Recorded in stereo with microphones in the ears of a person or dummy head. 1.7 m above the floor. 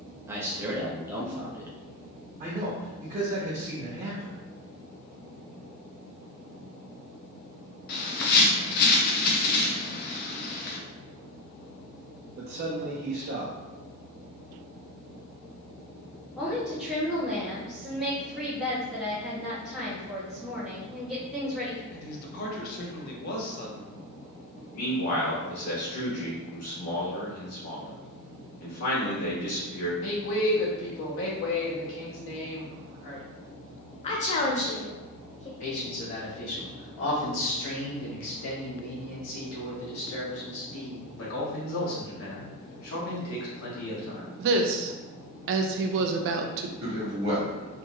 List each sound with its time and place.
0.3 s a man speaking: 15° right (ahead or behind), 0.9 m
2.4 s a man speaking: 40° right (ahead or behind), 0.8 m
7.9 s a bird: 55° left (ahead or behind), 0.7 m
12.4 s a man speaking: 60° right (ahead or behind), 0.6 m
16.4 s a woman speaking: centre (ahead or behind), 1.1 m
21.9 s a man speaking: 55° left (ahead or behind), 0.9 m
24.7 s a man speaking: 60° left (ahead or behind), 1.7 m
30.0 s a woman speaking: 75° left (ahead or behind), 1.4 m
34.0 s a woman speaking: 30° left (ahead or behind), 0.8 m
35.6 s a man speaking: 80° left, 1.5 m
41.1 s a man speaking: 80° left, 1.5 m
44.4 s a woman speaking: 65° right (ahead or behind), 0.5 m
46.8 s a man speaking: 30° right (ahead or behind), 1.6 m